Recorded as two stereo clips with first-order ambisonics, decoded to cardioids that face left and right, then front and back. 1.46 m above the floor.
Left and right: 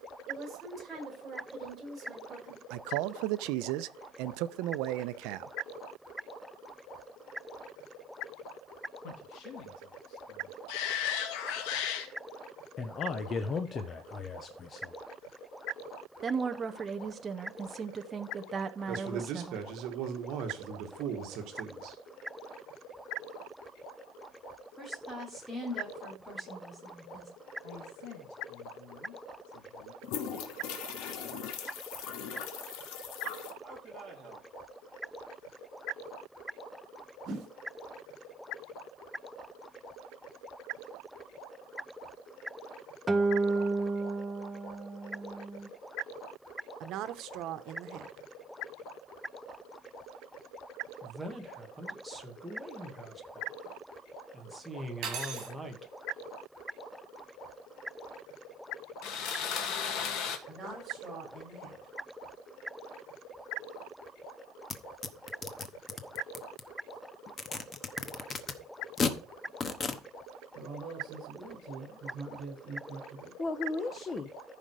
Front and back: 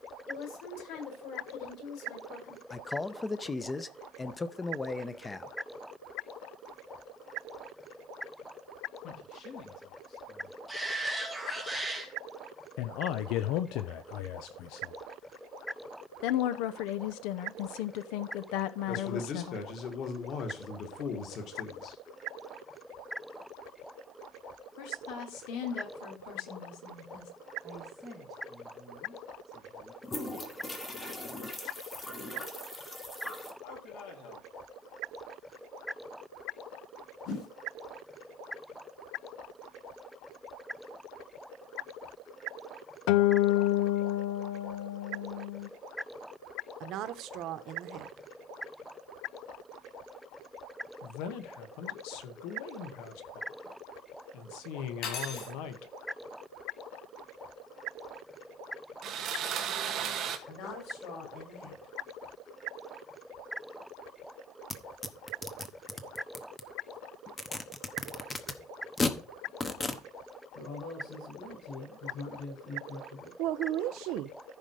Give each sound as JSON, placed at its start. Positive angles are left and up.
{"t": 0.3, "sound": "a woman speaking", "azimuth_deg": -15, "distance_m": 6.0}
{"t": 2.7, "sound": "a man speaking", "azimuth_deg": -80, "distance_m": 0.7}
{"t": 9.0, "sound": "a man speaking", "azimuth_deg": 55, "distance_m": 1.8}
{"t": 10.7, "sound": "a shout", "azimuth_deg": 95, "distance_m": 1.9}
{"t": 12.8, "sound": "a man speaking", "azimuth_deg": 25, "distance_m": 0.8}
{"t": 16.2, "sound": "a woman speaking", "azimuth_deg": -15, "distance_m": 0.7}
{"t": 18.9, "sound": "a man speaking", "azimuth_deg": -50, "distance_m": 2.0}
{"t": 24.8, "sound": "a woman speaking", "azimuth_deg": 5, "distance_m": 3.5}
{"t": 27.6, "sound": "a woman speaking", "azimuth_deg": 95, "distance_m": 3.0}
{"t": 30.0, "sound": "a toilet flushing", "azimuth_deg": 75, "distance_m": 1.6}
{"t": 33.6, "sound": "a man speaking", "azimuth_deg": -10, "distance_m": 4.0}
{"t": 37.3, "sound": "a whoosh", "azimuth_deg": -40, "distance_m": 3.5}
{"t": 43.1, "sound": "a guitar", "azimuth_deg": -5, "distance_m": 0.6}
{"t": 46.8, "sound": "a woman speaking", "azimuth_deg": -135, "distance_m": 1.0}
{"t": 51.0, "sound": "a man speaking", "azimuth_deg": 0, "distance_m": 1.9}
{"t": 55.0, "sound": "cutlery clinking", "azimuth_deg": -45, "distance_m": 6.0}
{"t": 59.0, "sound": "sawing", "azimuth_deg": 125, "distance_m": 1.7}
{"t": 60.5, "sound": "a woman speaking", "azimuth_deg": 0, "distance_m": 6.5}
{"t": 64.7, "sound": "tearing paper", "azimuth_deg": 60, "distance_m": 0.9}
{"t": 70.5, "sound": "a man speaking", "azimuth_deg": -40, "distance_m": 6.5}
{"t": 73.4, "sound": "a woman speaking", "azimuth_deg": 155, "distance_m": 0.7}